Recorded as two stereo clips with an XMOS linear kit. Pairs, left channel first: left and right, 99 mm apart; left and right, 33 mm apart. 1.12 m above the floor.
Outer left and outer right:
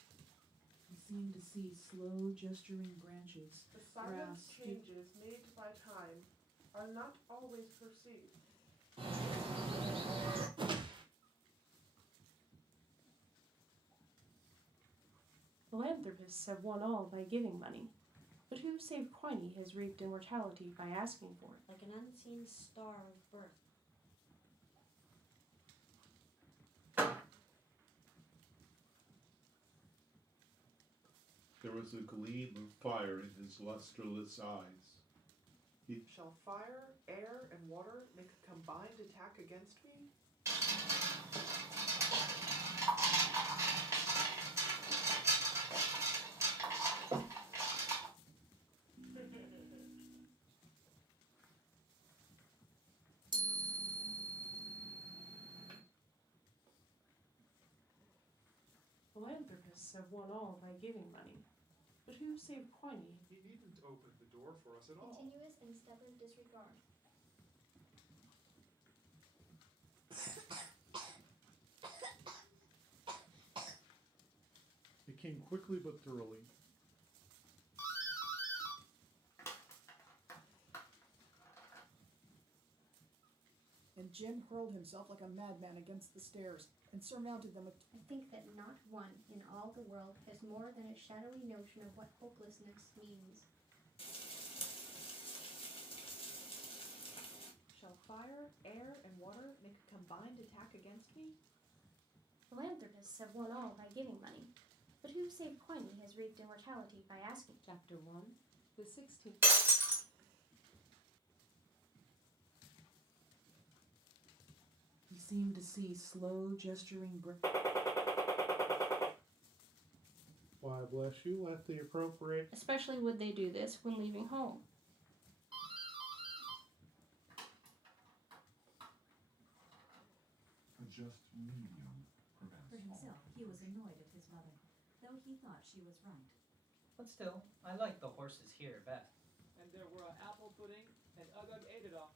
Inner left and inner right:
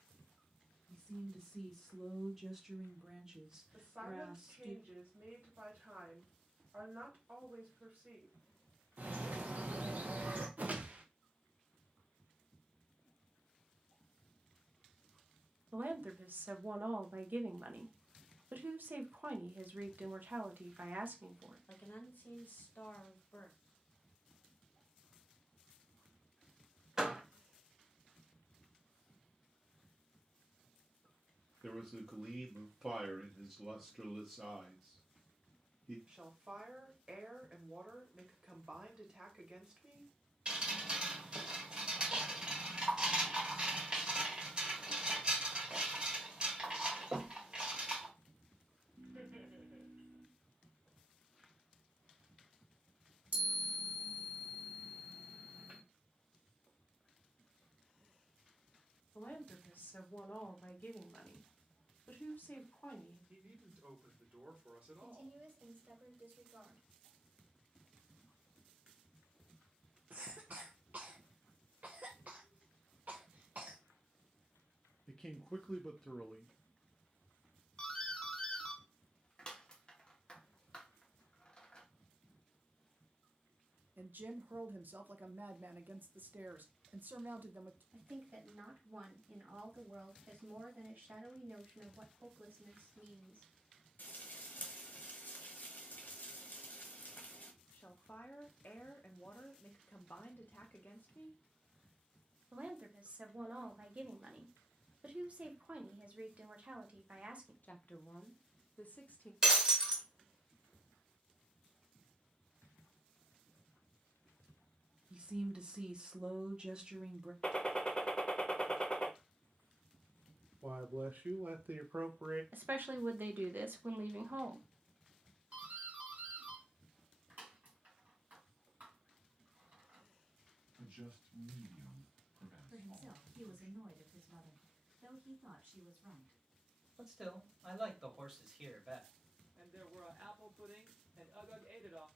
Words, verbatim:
He seemed to see slow, gesturing branches. The silent changes made by time are not always perceived. Philanthropists have won all by giving money. But who save Quiney has reaped immortality by asking for it? Like an unseen star of birth. There was a gleam of fire in his lustreless eyes. He Shall fire, air, and water make a combined attack against me? Philanthropists have won all by giving money. But who saved Quiney? He needn't open the door for us at all. Continuous and stubborn disregard. It came quickly but thoroughly. And Jim hurled himself like a madman against the stairs and surmounted them with... I think that not one in all the world has more than a shadowy notion of what hopelessness means. Shall fire, air, and water make a combined attack against me? Philanthropists have won all by giving money. But who save Quiney has reaped immortality by asking? Chapter one, the sixteenth... He seemed to see slow, gesturing br- Why, bless you, let the appropriate... Especially would they do this when leaving home. A just medium prevents For himself, all. He was annoyed at his mother, though he thought she was right. But still, I like the horses here best. And there were apple pudding and ugug ate it all.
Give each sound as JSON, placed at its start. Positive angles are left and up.
{"t": 0.9, "sound": "a woman speaking", "side_deg": 10, "distance_m": 1.2}
{"t": 3.7, "sound": "a woman speaking", "side_deg": -65, "distance_m": 1.7}
{"t": 9.0, "sound": "a bird", "side_deg": -65, "distance_m": 0.8}
{"t": 10.6, "sound": "a whoosh", "side_deg": -55, "distance_m": 0.5}
{"t": 15.7, "sound": "a woman speaking", "side_deg": -70, "distance_m": 0.6}
{"t": 21.7, "sound": "a woman speaking", "side_deg": 80, "distance_m": 1.0}
{"t": 27.0, "sound": "a door slam", "side_deg": -15, "distance_m": 0.7}
{"t": 31.6, "sound": "a man speaking", "side_deg": -5, "distance_m": 0.7}
{"t": 36.1, "sound": "a woman speaking", "side_deg": -30, "distance_m": 1.3}
{"t": 40.5, "sound": "dripping", "side_deg": -30, "distance_m": 1.0}
{"t": 47.1, "sound": "knocking", "side_deg": -50, "distance_m": 1.1}
{"t": 49.0, "sound": "laughter", "side_deg": -60, "distance_m": 1.2}
{"t": 53.3, "sound": "a chime", "side_deg": -50, "distance_m": 1.4}
{"t": 59.1, "sound": "a woman speaking", "side_deg": 80, "distance_m": 1.0}
{"t": 63.3, "sound": "a man speaking", "side_deg": -50, "distance_m": 1.4}
{"t": 65.0, "sound": "a woman speaking", "side_deg": -80, "distance_m": 1.6}
{"t": 70.1, "sound": "a cough", "side_deg": -55, "distance_m": 0.5}
{"t": 75.1, "sound": "a man speaking", "side_deg": 15, "distance_m": 0.5}
{"t": 77.8, "sound": "a doorbell", "side_deg": 30, "distance_m": 0.8}
{"t": 84.0, "sound": "a woman speaking", "side_deg": -75, "distance_m": 0.5}
{"t": 87.9, "sound": "a woman speaking", "side_deg": -75, "distance_m": 1.8}
{"t": 94.0, "sound": "frying", "side_deg": 70, "distance_m": 1.0}
{"t": 97.7, "sound": "a woman speaking", "side_deg": 80, "distance_m": 0.5}
{"t": 102.5, "sound": "a woman speaking", "side_deg": -45, "distance_m": 0.9}
{"t": 107.6, "sound": "a woman speaking", "side_deg": 60, "distance_m": 0.5}
{"t": 109.4, "sound": "breaking glass", "side_deg": -20, "distance_m": 1.0}
{"t": 115.1, "sound": "a woman speaking", "side_deg": -35, "distance_m": 0.8}
{"t": 117.4, "sound": "a gunshot", "side_deg": 30, "distance_m": 0.7}
{"t": 120.6, "sound": "a man speaking", "side_deg": -65, "distance_m": 0.7}
{"t": 122.5, "sound": "a woman speaking", "side_deg": -75, "distance_m": 0.6}
{"t": 125.5, "sound": "a doorbell", "side_deg": -55, "distance_m": 1.9}
{"t": 130.8, "sound": "a man speaking", "side_deg": -50, "distance_m": 1.2}
{"t": 132.7, "sound": "a woman speaking", "side_deg": -80, "distance_m": 1.8}
{"t": 137.0, "sound": "a man speaking", "side_deg": -15, "distance_m": 1.1}
{"t": 139.6, "sound": "a man speaking", "side_deg": -55, "distance_m": 1.2}